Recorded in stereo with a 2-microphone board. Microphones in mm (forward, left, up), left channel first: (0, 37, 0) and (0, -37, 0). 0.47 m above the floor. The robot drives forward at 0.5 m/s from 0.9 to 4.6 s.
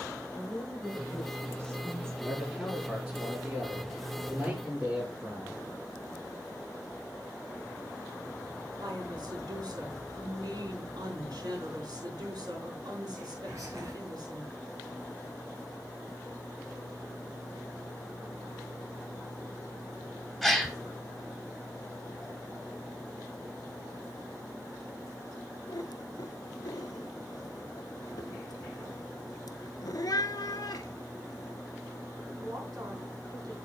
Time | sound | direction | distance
0.3 | a woman speaking | 40° right (ahead or behind) | 4.5 m
2.2 | a man speaking | 30° right (ahead or behind) | 5.5 m
8.8 | a woman speaking | 70° right (ahead or behind) | 4.5 m
13.5 | whispering | 50° right (ahead or behind) | 4 m
20.4 | a gasp | centre (ahead or behind) | 2 m
25.7 | a cat meowing | 65° left (ahead or behind) | 0.8 m
32.3 | a woman speaking | 70° right (ahead or behind) | 4.5 m